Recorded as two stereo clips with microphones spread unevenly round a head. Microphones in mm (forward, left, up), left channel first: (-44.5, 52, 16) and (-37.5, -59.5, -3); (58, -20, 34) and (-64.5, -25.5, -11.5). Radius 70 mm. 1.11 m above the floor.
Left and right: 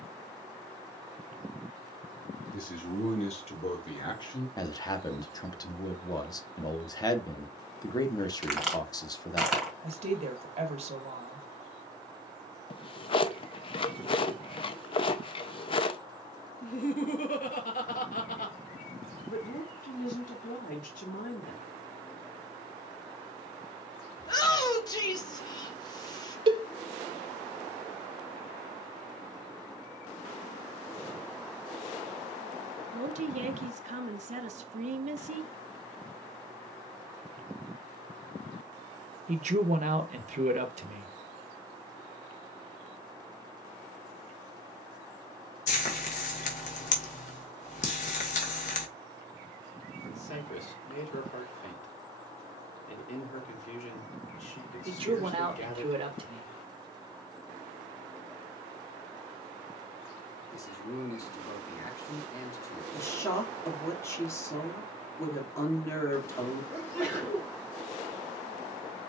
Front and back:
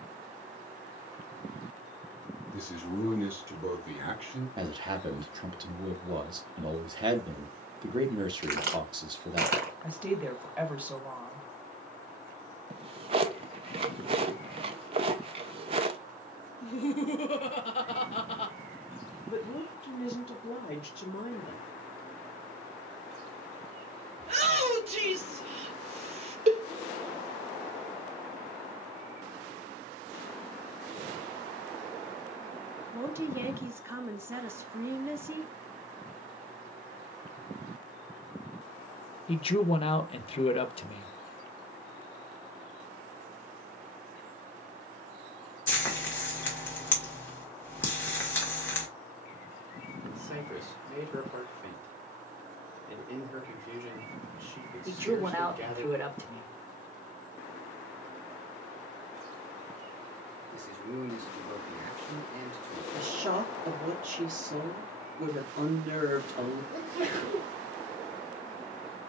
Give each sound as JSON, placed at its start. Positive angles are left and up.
{"t": 2.5, "sound": "a man speaking", "azimuth_deg": 85, "distance_m": 2.0}
{"t": 4.6, "sound": "a man speaking", "azimuth_deg": 150, "distance_m": 1.1}
{"t": 8.4, "sound": "a crack", "azimuth_deg": -175, "distance_m": 3.0}
{"t": 9.8, "sound": "a woman speaking", "azimuth_deg": -105, "distance_m": 1.6}
{"t": 12.7, "sound": "a drawer", "azimuth_deg": 120, "distance_m": 0.5}
{"t": 16.6, "sound": "laughter", "azimuth_deg": 55, "distance_m": 1.1}
{"t": 19.3, "sound": "a woman speaking", "azimuth_deg": 60, "distance_m": 1.7}
{"t": 24.2, "sound": "a shout", "azimuth_deg": 150, "distance_m": 1.8}
{"t": 26.5, "sound": "a cowbell", "azimuth_deg": -135, "distance_m": 0.8}
{"t": 32.9, "sound": "a woman speaking", "azimuth_deg": -105, "distance_m": 0.9}
{"t": 39.3, "sound": "a man speaking", "azimuth_deg": -40, "distance_m": 0.7}
{"t": 45.7, "sound": "frying", "azimuth_deg": 75, "distance_m": 1.5}
{"t": 50.0, "sound": "a man speaking", "azimuth_deg": 115, "distance_m": 3.0}
{"t": 54.9, "sound": "a man speaking", "azimuth_deg": -115, "distance_m": 1.8}
{"t": 60.5, "sound": "a man speaking", "azimuth_deg": 155, "distance_m": 2.5}
{"t": 62.9, "sound": "a woman speaking", "azimuth_deg": 160, "distance_m": 2.0}
{"t": 66.7, "sound": "a sneeze", "azimuth_deg": 165, "distance_m": 2.5}